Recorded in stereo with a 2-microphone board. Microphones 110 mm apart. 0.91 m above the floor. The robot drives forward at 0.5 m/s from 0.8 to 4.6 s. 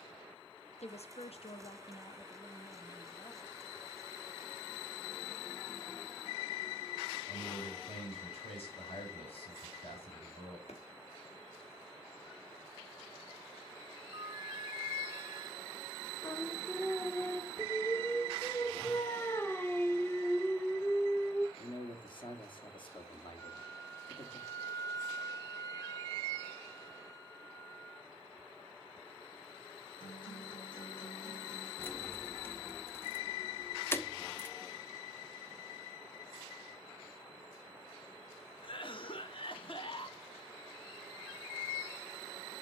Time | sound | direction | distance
0.8 | a woman speaking | 75° left (ahead or behind) | 0.8 m
7.3 | a man speaking | 65° left (ahead or behind) | 4.5 m
10.7 | a clap | 80° left | 2.0 m
14.1 | a flute | 35° right (ahead or behind) | 0.6 m
16.2 | singing | 20° left (ahead or behind) | 0.8 m
21.6 | a man speaking | 50° left (ahead or behind) | 1.7 m
23.4 | a flute | 30° left (ahead or behind) | 1.5 m
30.0 | a guitar | 50° left (ahead or behind) | 2.5 m
31.8 | keys jangling | 20° left (ahead or behind) | 0.9 m
38.6 | a cough | 50° left (ahead or behind) | 1.1 m